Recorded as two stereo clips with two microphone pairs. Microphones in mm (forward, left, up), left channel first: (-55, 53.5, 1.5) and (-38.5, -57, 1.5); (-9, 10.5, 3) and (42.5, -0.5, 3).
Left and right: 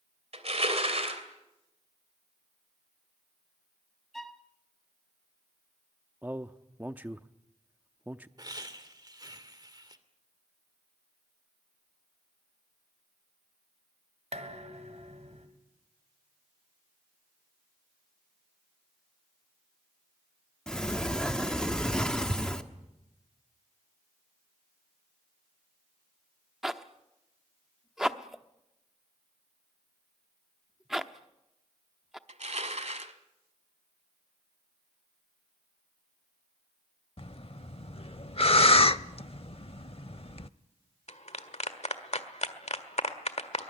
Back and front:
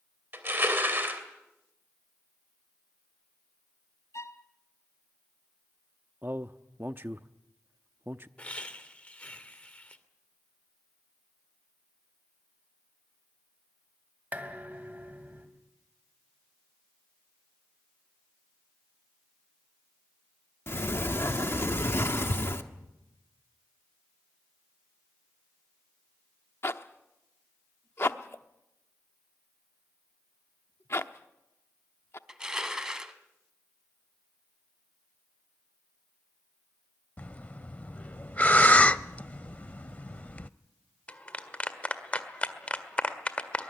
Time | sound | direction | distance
0.3 | crushing | 65° right | 3 m
4.1 | a violin | 175° right | 1.6 m
6.2 | a man speaking | 15° right | 0.8 m
8.4 | laughter | 130° right | 2.5 m
14.3 | dishes clattering | 70° right | 2.5 m
20.7 | a sliding door | straight behind | 1.4 m
26.6 | a zipper | 170° right | 0.9 m
32.3 | crushing | 90° right | 1.2 m
37.2 | breathing | 105° left | 0.6 m
41.1 | a clap | 100° left | 1.6 m